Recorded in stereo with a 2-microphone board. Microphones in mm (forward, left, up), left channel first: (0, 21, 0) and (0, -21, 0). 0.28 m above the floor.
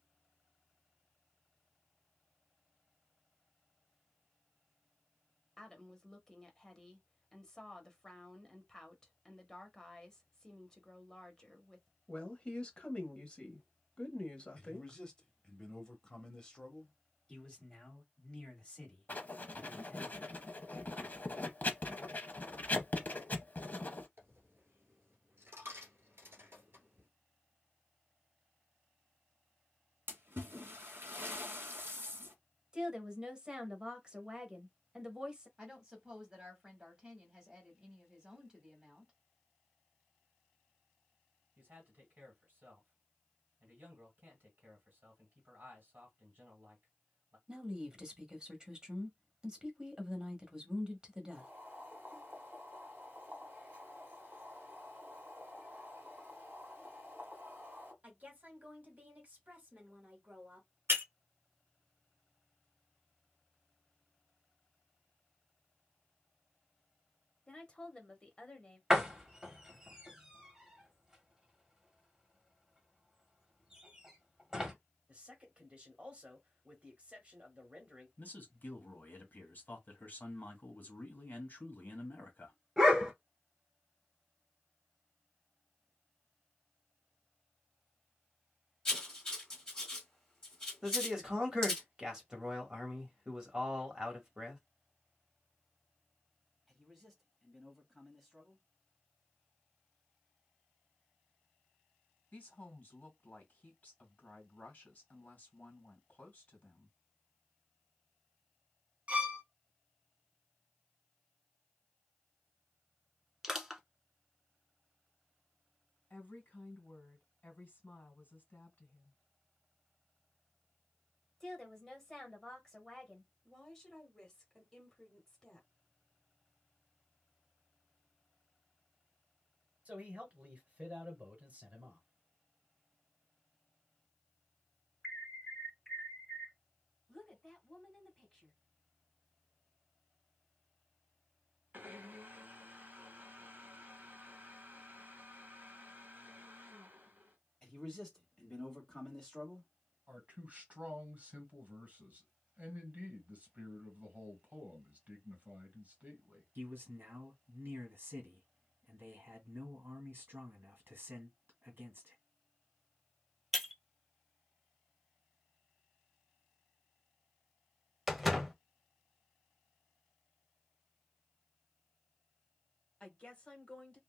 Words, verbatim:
Adam was looking at Hetty and saw the frown and pout and the dark eyes seeming to grow larger with... Well, he is coming, you see. Good news, I think. He resisted and been overcome in this struggle. He was now near the city. Still there was no sound of ox or wagon, and the voice... I don't suppose that our friend D'Artagnan has added any of his own to the amount. He's had to take care of herself, and a young girl can't take care of herself and keep her eyes soft and gentle like... like... Now leave to speak of Sir Tristram, and speak we of the knight that was wounded to the death. I guess I'm going to be an expressman when I grow up. Then I told them of the other name. The second condition also, with the exception of the rendering... Missus Gilroy, it appears, thought that her son Michael was really and truly in America. The city is conquered, gasped the royal army, who was all out of breath. Had he resisted and been overcome in this struggle? These homes looked like heaps of dried rushes unless one went close to them. Every kind word, every smile was a stab to him. Still there was no sound of ox or wagon. Why should I risk an imprudent step? So he helped Leif fit out a boat and sent him off. Look at that woman in the picture. Had he resisted and been overcome in this struggle? Are two strong, simple verses, and indeed the spirit of the whole poem is dignified and stately. He was now near the city, and they had no army strong enough to send against him. I guess I'm going to...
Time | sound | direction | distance
5.6 | a woman speaking | 15° left (ahead or behind) | 0.9 m
12.1 | a woman speaking | 25° left (ahead or behind) | 1.0 m
14.6 | a man speaking | 20° left (ahead or behind) | 0.9 m
17.3 | a man speaking | 20° left (ahead or behind) | 1.8 m
19.1 | writing | 45° left (ahead or behind) | 0.6 m
24.2 | a dropped coin | 60° right (ahead or behind) | 1.6 m
30.1 | a splash | 65° right (ahead or behind) | 1.6 m
32.7 | a woman speaking | 20° right (ahead or behind) | 0.9 m
35.6 | a woman speaking | 20° right (ahead or behind) | 1.7 m
41.6 | a man speaking | 50° right (ahead or behind) | 2 m
47.5 | a woman speaking | 20° right (ahead or behind) | 1.1 m
51.3 | boiling | 45° right (ahead or behind) | 2 m
58.0 | a woman speaking | 40° right (ahead or behind) | 1.8 m
60.9 | breaking glass | 70° right (ahead or behind) | 1.4 m
67.5 | a woman speaking | 25° left (ahead or behind) | 1.0 m
68.9 | a door slam | 10° right (ahead or behind) | 1.1 m
75.1 | a man speaking | 30° right (ahead or behind) | 1.6 m
78.2 | a man speaking | 45° left (ahead or behind) | 1.6 m
82.8 | a dog barking | 10° right (ahead or behind) | 1.2 m
88.8 | writing | 15° left (ahead or behind) | 1.8 m
90.8 | a man speaking | 15° right (ahead or behind) | 1.6 m
96.7 | a man speaking | 10° right (ahead or behind) | 2.0 m
102.3 | a woman speaking | 40° left (ahead or behind) | 2 m
109.1 | a violin | 30° right (ahead or behind) | 0.7 m
113.4 | crushing | 10° right (ahead or behind) | 0.9 m
116.1 | a woman speaking | 50° left (ahead or behind) | 1.9 m
121.4 | a woman speaking | 5° left (ahead or behind) | 1.6 m
123.5 | a woman speaking | 10° left (ahead or behind) | 1.3 m
129.8 | a man speaking | 30° right (ahead or behind) | 1.2 m
135.0 | an alarm | centre (ahead or behind) | 1.9 m
137.1 | a woman speaking | 10° left (ahead or behind) | 2 m
141.7 | a blender | 50° right (ahead or behind) | 0.7 m
147.6 | a man speaking | 15° left (ahead or behind) | 1.8 m
150.1 | a man speaking | 40° right (ahead or behind) | 1.7 m
156.6 | a man speaking | 60° right (ahead or behind) | 1.7 m
163.5 | breaking glass | 5° right (ahead or behind) | 1.2 m
168.1 | a door slam | centre (ahead or behind) | 0.6 m
173.0 | a woman speaking | 30° left (ahead or behind) | 1.3 m